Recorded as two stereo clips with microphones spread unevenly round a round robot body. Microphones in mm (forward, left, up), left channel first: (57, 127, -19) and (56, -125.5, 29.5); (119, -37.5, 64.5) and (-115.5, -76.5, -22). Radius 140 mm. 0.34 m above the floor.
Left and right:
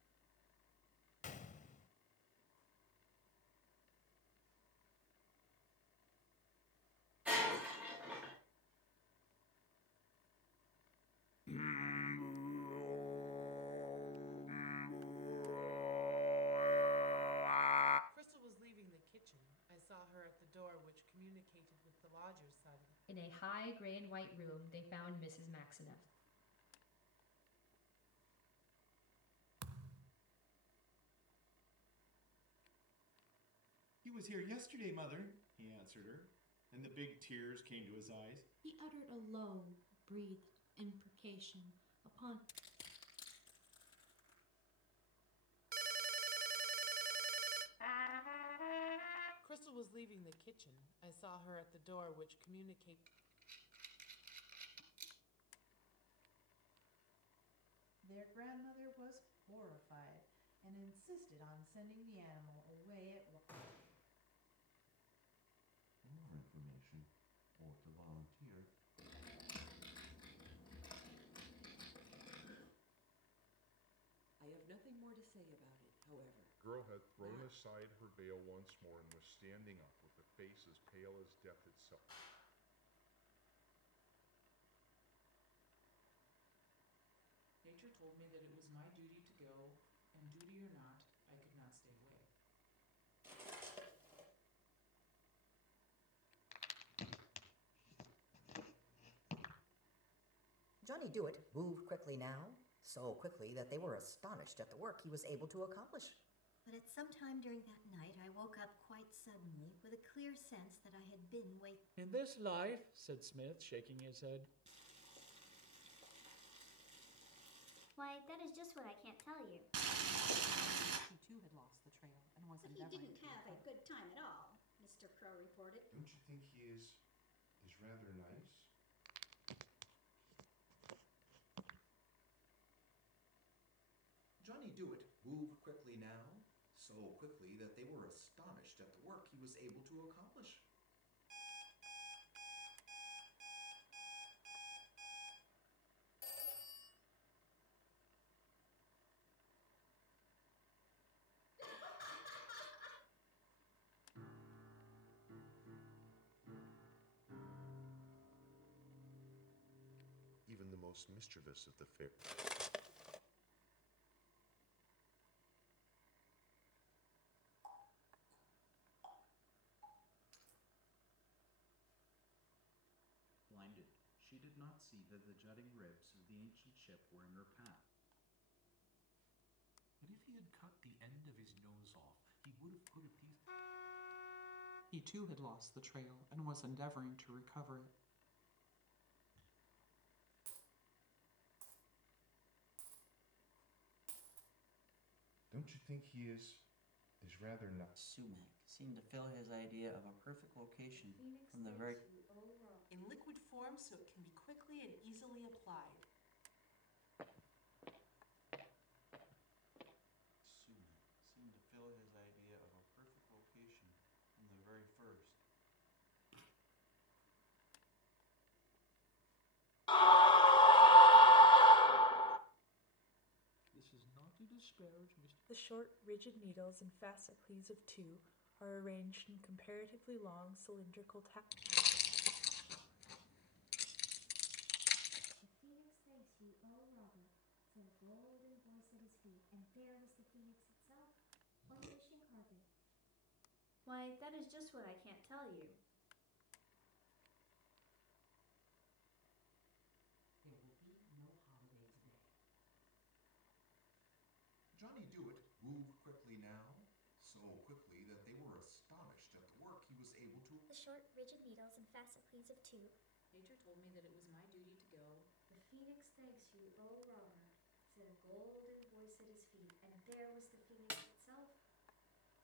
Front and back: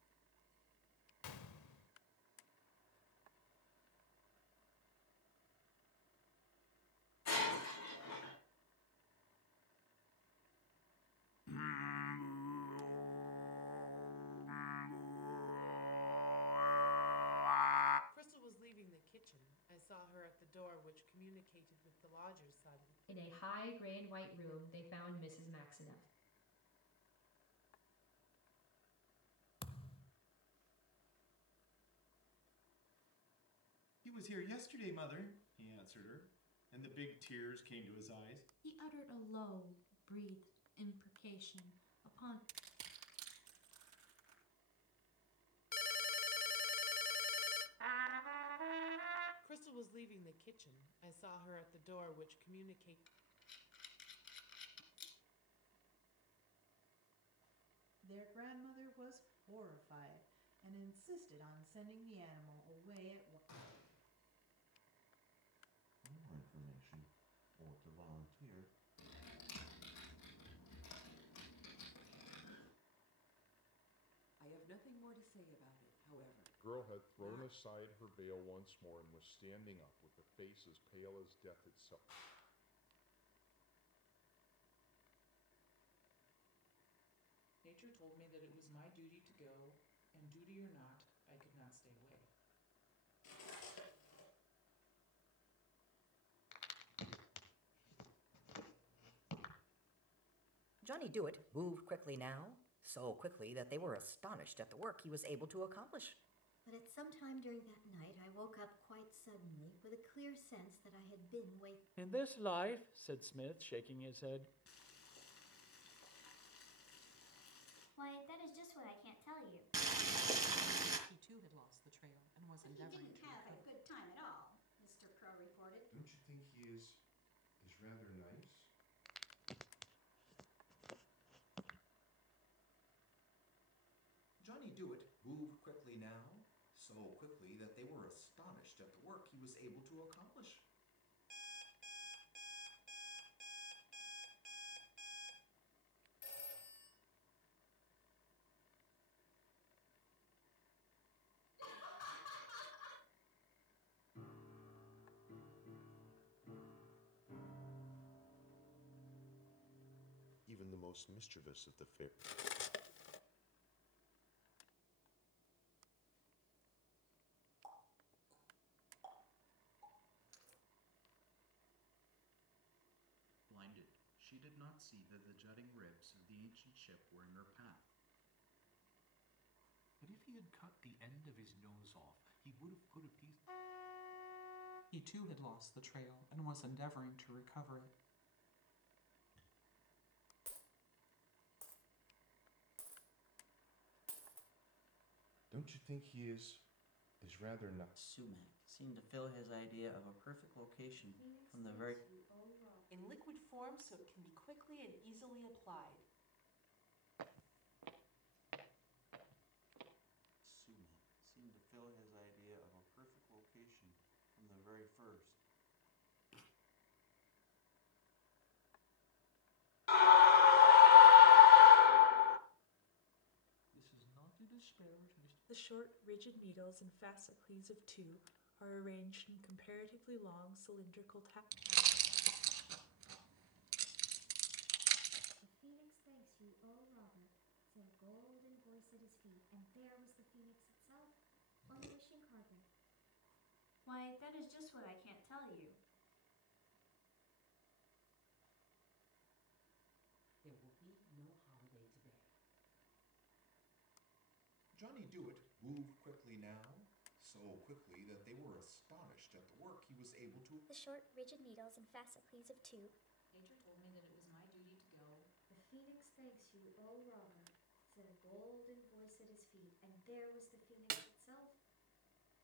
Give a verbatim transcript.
Crystal was leaving the kitchen. I saw her at the door, which communicated with the lodger's side of the... In a high gray and white room, they found Missus Maxineff. He was here yesterday, Mother, he answered her, and the big tears came to his eyes. He uttered a low, breathed imprecation upon... Crystal was leaving the kitchen. I saw her at the door, which communicated... Their grandmother was horrified and insisted on sending the animal away at once. For more information or to volunteer. I have nothing more to say about it, however. The girl had thrown Not aside her veil once more and was standing up with a face as pale as death itself. Nature told me that it was my duty to go, and duty or not, I could not stay away. Johnny Dewitt moved quickly now, so quickly that they were astonished at the work he was able to accomplish. But at some time during that night, I woke up quite suddenly with a clear sense that I had been waking. In this life, said Smith, shaking his head. Why, that is just what I can't tell you. He too had lost the trail and was but endeavoring to... He didn't have a good time at all, Mister Crow reported. Don't you think he is, is rather nice? Johnny Dewitt moved quickly now, so quickly that they were astonished at the work he was able to accomplish. Even the most mischievous of the fair... Blinded, she did not see that the jutting ribs of the ancient ship were in her path. But if he had cut the end of his nose off, he would have put a piece... He too had lost the trail and was endeavoring to recover it. Don't you think he is, is rather nuts? Sumac seemed to fill his idea of a perfect location from the very... In liquid form so it can be quickly and easily applied. Sumac seemed to fill his idea of a perfect location from the very first. This is not to disparage, Mister The short, rigid needles and fascicles of two are arranged in comparatively long cylindrical taps. The phoenix thanks you, O Robert, said a golden voice at his feet, and there was the phoenix itself, on the wishing carpet. Why, that is just what I can't tell you. There will be no holiday today. Johnny Dewitt moved quickly now, so quickly that they were astonished at the work he was able to... The short, rigid needles and fascicles of two. Nature told me that it was my duty to go. The phoenix thanks you, O Robert, said a golden voice at his feet, and there was the phoenix itself,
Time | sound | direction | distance
1.2 | a gunshot | 35° left | 0.5 m
7.2 | breaking glass | 5° right | 8 m
11.5 | singing | 20° left | 0.8 m
18.1 | a woman speaking | 55° right | 1.5 m
23.1 | a woman speaking | 60° left | 1.9 m
29.6 | a thud | 70° right | 0.7 m
34.0 | a man speaking | 30° right | 3 m
38.6 | a woman speaking | 20° right | 3 m
42.5 | crushing | 165° left | 4 m
45.7 | a ringtone | 50° right | 0.8 m
47.8 | a trumpet | 150° left | 0.7 m
49.4 | a woman speaking | 80° left | 0.9 m
53.1 | breathing | 35° right | 2 m
58.0 | a woman speaking | 120° right | 2.5 m
63.5 | a gunshot | 5° left | 5.5 m
66.0 | a man speaking | 125° right | 2 m
69.0 | typing on a keyboard | 20° left | 8 m
74.4 | a woman speaking | 35° right | 3.5 m
76.6 | a man speaking | 80° right | 0.9 m
82.1 | a gunshot | 20° left | 5 m
87.6 | a woman speaking | 50° right | 6.5 m
93.2 | cutlery clinking | 10° right | 6 m
96.5 | a crack | 35° left | 1.8 m
100.8 | a man speaking | 175° right | 1.1 m
106.7 | a woman speaking | 65° left | 1.8 m
112.0 | a man speaking | 115° right | 0.9 m
114.7 | boiling | 25° right | 4 m
118.0 | a woman speaking | straight ahead | 4.5 m
119.7 | boiling | 100° right | 3.5 m
121.1 | a woman speaking | straight behind | 1.9 m
122.6 | a woman speaking | 20° left | 5 m
125.9 | a man speaking | 30° right | 9 m
129.1 | a crack | 90° right | 0.5 m
134.4 | a man speaking | 40° right | 4.5 m
141.3 | an alarm clock | 85° right | 4 m
146.2 | a phone ringing | 15° left | 5 m
151.6 | laughter | 40° left | 5.5 m
154.2 | a piano | 55° right | 4 m
160.5 | a man speaking | 65° right | 0.9 m
162.2 | cutlery clinking | 20° left | 0.6 m
167.6 | a running tap | 95° right | 5 m
173.5 | a man speaking | 175° right | 3 m
180.0 | a man speaking | 85° right | 2.5 m
183.5 | a trumpet | 45° left | 1.1 m
184.9 | a woman speaking | 10° right | 2.5 m
189.4 | a dropped coin | 75° right | 3.5 m
195.5 | a man speaking | 150° right | 1.2 m
198.0 | a man speaking | 35° right | 2.5 m
200.9 | a woman speaking | straight ahead | 7 m
202.9 | a woman speaking | 105° left | 2.5 m
207.2 | footsteps | 170° right | 0.9 m
210.4 | a man speaking | 105° right | 3 m
216.3 | writing | 50° right | 7 m
219.9 | a scream | 65° left | 1.0 m
223.7 | a man speaking | 20° left | 2.5 m
225.5 | a woman speaking | 35° left | 1.1 m
231.5 | a pop | 150° left | 1.1 m
235.4 | a woman speaking | 150° right | 3 m
241.6 | scissors | 55° right | 8.5 m
243.9 | a woman speaking | 15° right | 5 m
250.4 | a woman speaking | 90° right | 6.5 m
254.7 | a man speaking | 120° right | 5 m
260.7 | a woman speaking | 110° right | 1.4 m
263.3 | a woman speaking | 35° left | 5 m
265.5 | a woman speaking | 45° right | 7 m
270.9 | a snare drum | straight behind | 1.2 m